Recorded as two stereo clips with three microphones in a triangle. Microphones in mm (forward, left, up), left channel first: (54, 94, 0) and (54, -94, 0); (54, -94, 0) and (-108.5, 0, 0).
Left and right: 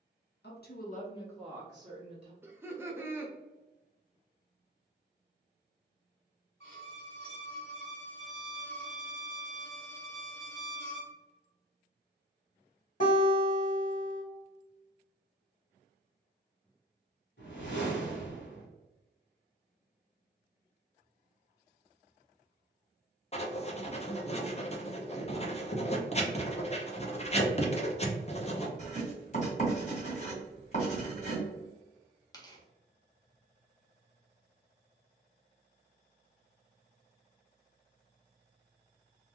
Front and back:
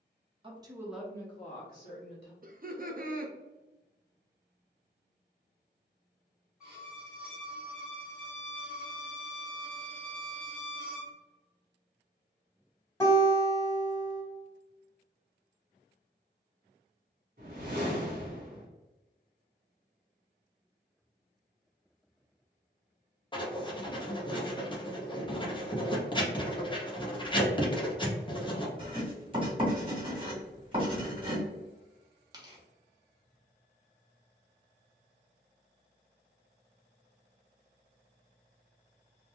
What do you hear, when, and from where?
0.4 s a woman speaking: 95° left, 0.8 m; by 2.3 s 40° right, 1.0 m
2.4 s laughter: 165° right, 0.6 m
6.6 s a violin: 65° left, 1.7 m
13.0 s a guitar: 45° left, 1.3 m
17.4 s a whoosh: 115° left, 1.2 m
23.3 s writing: 30° left, 0.6 m
28.8 s writing: 105° left, 1.6 m
32.3 s tearing paper: 120° left, 0.7 m